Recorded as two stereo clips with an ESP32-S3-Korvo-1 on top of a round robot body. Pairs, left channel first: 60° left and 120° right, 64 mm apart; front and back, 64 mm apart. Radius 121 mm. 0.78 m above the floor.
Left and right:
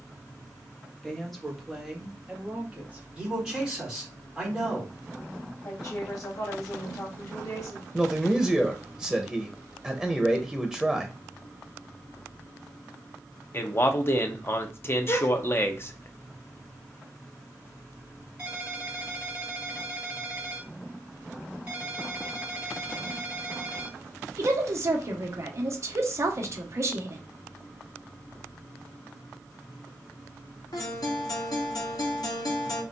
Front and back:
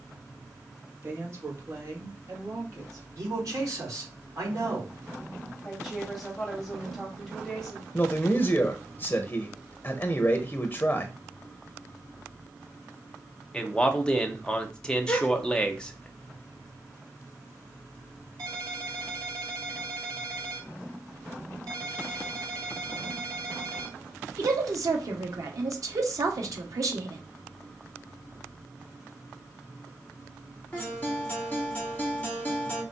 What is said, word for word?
Bands were playing and rockets. He will chase us. I know. By Jabers, I thought I was only talking to a daisy. Nothing easier, said he. At any rate, he would try. And waddled in on its ten short legs. He doesn't deserve your regret and is too selfish to appreciate it.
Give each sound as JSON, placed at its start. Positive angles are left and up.
{"t": 1.0, "sound": "a woman speaking", "azimuth_deg": 140, "distance_m": 1.5}
{"t": 3.2, "sound": "a man speaking", "azimuth_deg": 165, "distance_m": 3.0}
{"t": 5.6, "sound": "a woman speaking", "azimuth_deg": 85, "distance_m": 2.0}
{"t": 7.9, "sound": "a man speaking", "azimuth_deg": -35, "distance_m": 0.8}
{"t": 13.5, "sound": "a man speaking", "azimuth_deg": 65, "distance_m": 0.8}
{"t": 15.1, "sound": "a gasp", "azimuth_deg": 40, "distance_m": 1.2}
{"t": 18.4, "sound": "a ringtone", "azimuth_deg": 175, "distance_m": 3.0}
{"t": 24.4, "sound": "a woman speaking", "azimuth_deg": -160, "distance_m": 1.2}
{"t": 30.7, "sound": "a guitar", "azimuth_deg": 65, "distance_m": 1.3}